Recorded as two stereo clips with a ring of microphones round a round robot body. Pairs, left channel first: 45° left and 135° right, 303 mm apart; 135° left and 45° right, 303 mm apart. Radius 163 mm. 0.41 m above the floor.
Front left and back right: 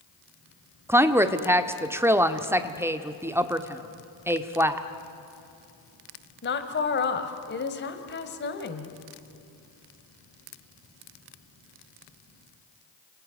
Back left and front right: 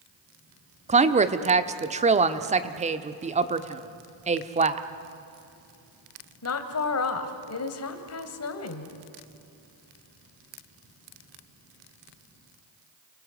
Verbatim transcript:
Klindworth attacks the trill on the second page with the upper tone, A flat. Not far off. It is half past nine.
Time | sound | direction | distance
0.9 | a woman speaking | 65° right | 1.1 m
6.4 | a woman speaking | 100° left | 2 m